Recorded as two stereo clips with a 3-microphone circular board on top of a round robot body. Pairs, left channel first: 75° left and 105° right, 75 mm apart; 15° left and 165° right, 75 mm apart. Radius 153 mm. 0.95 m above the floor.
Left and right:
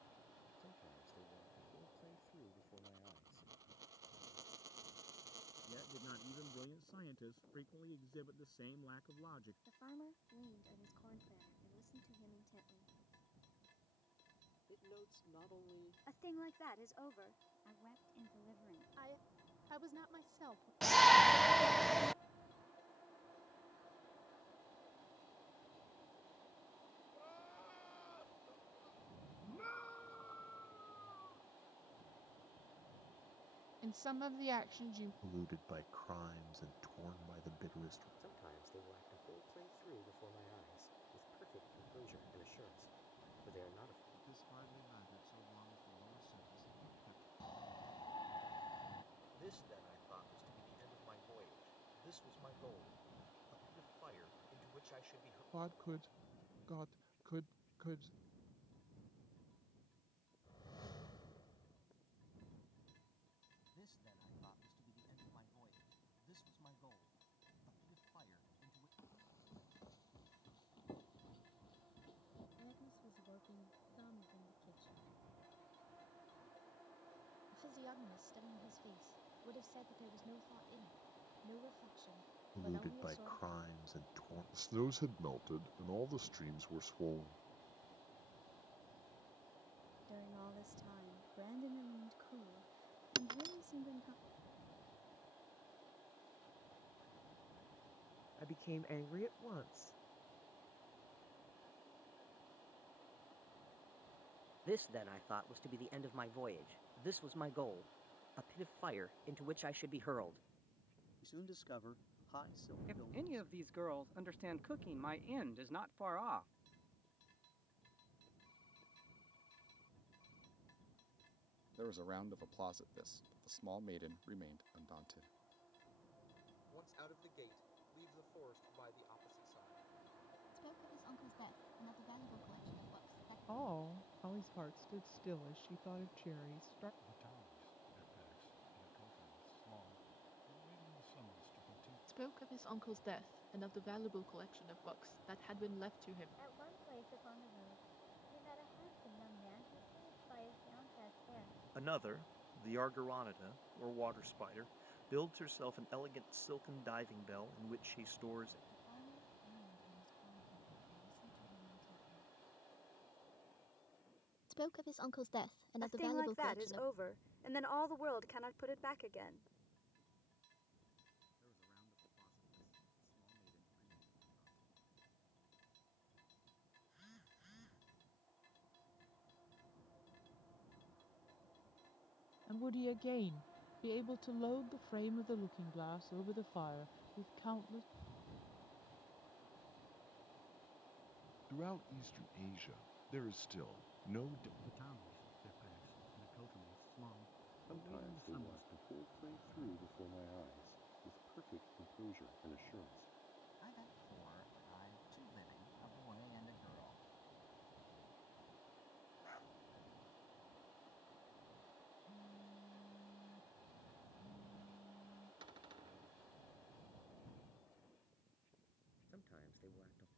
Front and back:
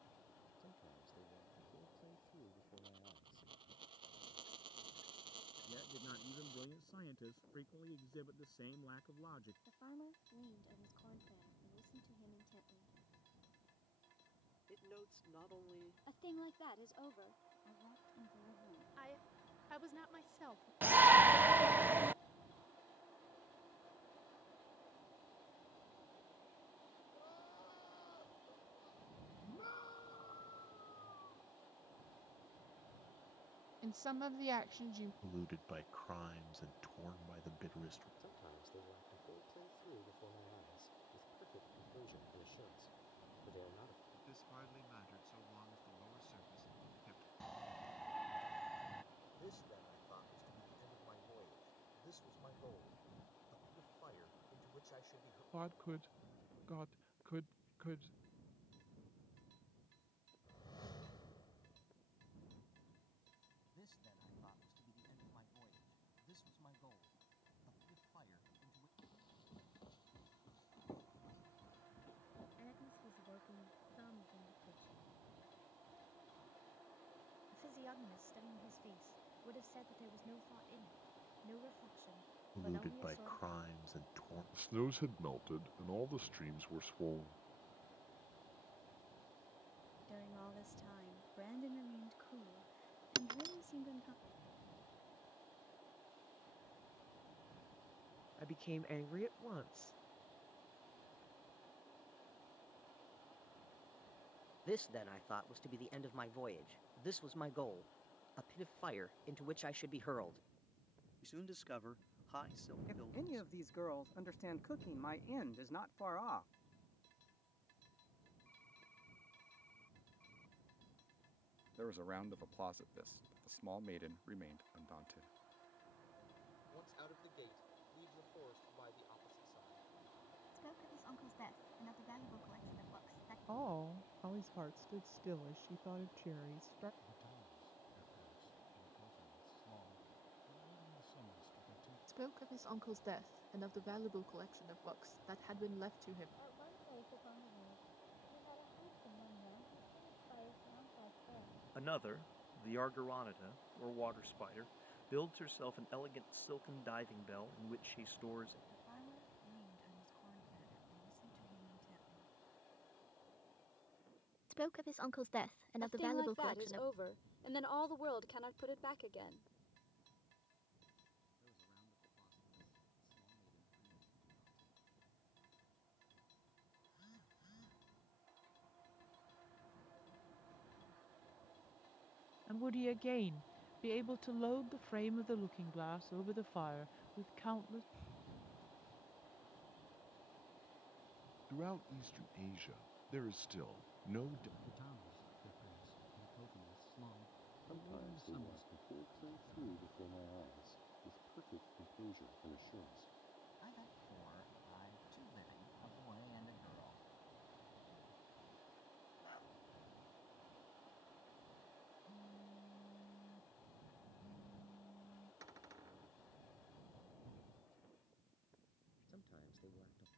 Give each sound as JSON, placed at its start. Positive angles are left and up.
{"t": 0.6, "sound": "a man speaking", "azimuth_deg": 25}
{"t": 2.8, "sound": "a dropped coin", "azimuth_deg": -155}
{"t": 5.7, "sound": "a man speaking", "azimuth_deg": 45}
{"t": 9.7, "sound": "a woman speaking", "azimuth_deg": 30}
{"t": 14.7, "sound": "a man speaking", "azimuth_deg": 90}
{"t": 16.1, "sound": "a woman speaking", "azimuth_deg": 20}
{"t": 17.6, "sound": "a woman speaking", "azimuth_deg": 0}
{"t": 19.0, "sound": "a woman speaking", "azimuth_deg": -85}
{"t": 20.8, "sound": "a shout", "azimuth_deg": 160}
{"t": 27.1, "sound": "crying", "azimuth_deg": 0}
{"t": 29.4, "sound": "a scream", "azimuth_deg": 0}
{"t": 33.8, "sound": "a woman speaking", "azimuth_deg": -135}
{"t": 35.2, "sound": "a man speaking", "azimuth_deg": -80}
{"t": 38.2, "sound": "a man speaking", "azimuth_deg": 20}
{"t": 44.1, "sound": "a man speaking", "azimuth_deg": 95}
{"t": 47.4, "sound": "a shout", "azimuth_deg": 100}
{"t": 49.4, "sound": "a man speaking", "azimuth_deg": -25}
{"t": 55.5, "sound": "a woman speaking", "azimuth_deg": -105}
{"t": 60.4, "sound": "a whoosh", "azimuth_deg": 45}
{"t": 63.8, "sound": "a man speaking", "azimuth_deg": 45}
{"t": 69.0, "sound": "running footsteps", "azimuth_deg": 20}
{"t": 72.6, "sound": "a woman speaking", "azimuth_deg": 80}
{"t": 77.5, "sound": "a woman speaking", "azimuth_deg": -110}
{"t": 82.5, "sound": "a man speaking", "azimuth_deg": 55}
{"t": 84.5, "sound": "a man speaking", "azimuth_deg": -100}
{"t": 90.1, "sound": "a woman speaking", "azimuth_deg": -75}
{"t": 93.2, "sound": "breaking glass", "azimuth_deg": -135}
{"t": 98.4, "sound": "a woman speaking", "azimuth_deg": 85}
{"t": 104.7, "sound": "a man speaking", "azimuth_deg": -50}
{"t": 111.2, "sound": "a man speaking", "azimuth_deg": 100}
{"t": 112.9, "sound": "a man speaking", "azimuth_deg": -35}
{"t": 118.5, "sound": "typing on a keyboard", "azimuth_deg": 85}
{"t": 121.8, "sound": "a man speaking", "azimuth_deg": -100}
{"t": 126.7, "sound": "a man speaking", "azimuth_deg": 35}
{"t": 130.6, "sound": "a woman speaking", "azimuth_deg": 75}
{"t": 133.5, "sound": "a woman speaking", "azimuth_deg": 145}
{"t": 137.0, "sound": "a man speaking", "azimuth_deg": 0}
{"t": 142.1, "sound": "a woman speaking", "azimuth_deg": 150}
{"t": 146.4, "sound": "a woman speaking", "azimuth_deg": 0}
{"t": 151.8, "sound": "a man speaking", "azimuth_deg": -50}
{"t": 158.7, "sound": "a woman speaking", "azimuth_deg": 90}
{"t": 164.5, "sound": "a woman speaking", "azimuth_deg": 85}
{"t": 165.8, "sound": "a woman speaking", "azimuth_deg": 20}
{"t": 171.4, "sound": "a man speaking", "azimuth_deg": 15}
{"t": 176.8, "sound": "a phone buzzing", "azimuth_deg": -20}
{"t": 182.5, "sound": "a woman speaking", "azimuth_deg": 90}
{"t": 187.9, "sound": "breathing", "azimuth_deg": 100}
{"t": 191.5, "sound": "a man speaking", "azimuth_deg": 135}
{"t": 194.6, "sound": "a man speaking", "azimuth_deg": 10}
{"t": 197.7, "sound": "a man speaking", "azimuth_deg": 15}
{"t": 203.6, "sound": "a man speaking", "azimuth_deg": 40}
{"t": 209.2, "sound": "a dog barking", "azimuth_deg": 30}
{"t": 212.1, "sound": "a phone buzzing", "azimuth_deg": 45}
{"t": 215.4, "sound": "a cupboard door", "azimuth_deg": -120}
{"t": 219.1, "sound": "a man speaking", "azimuth_deg": 10}